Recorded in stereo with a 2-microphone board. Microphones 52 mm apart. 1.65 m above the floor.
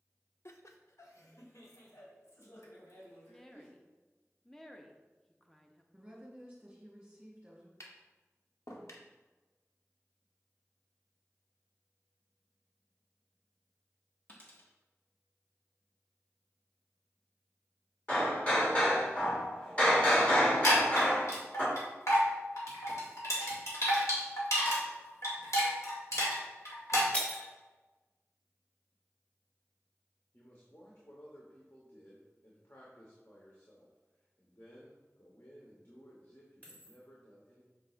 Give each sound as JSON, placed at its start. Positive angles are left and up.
{"t": 0.5, "sound": "laughter", "side_deg": 60, "distance_m": 0.7}
{"t": 3.3, "sound": "a woman speaking", "side_deg": 5, "distance_m": 0.7}
{"t": 5.9, "sound": "a woman speaking", "side_deg": -15, "distance_m": 1.8}
{"t": 7.8, "sound": "tapping", "side_deg": 65, "distance_m": 0.9}
{"t": 14.3, "sound": "a dropped coin", "side_deg": 35, "distance_m": 1.3}
{"t": 18.1, "sound": "hammering", "side_deg": 25, "distance_m": 2.5}
{"t": 20.6, "sound": "a chime", "side_deg": 70, "distance_m": 2.0}
{"t": 27.1, "sound": "breaking glass", "side_deg": 20, "distance_m": 1.1}
{"t": 30.3, "sound": "a man speaking", "side_deg": 50, "distance_m": 1.1}
{"t": 36.6, "sound": "a dropped coin", "side_deg": 25, "distance_m": 1.9}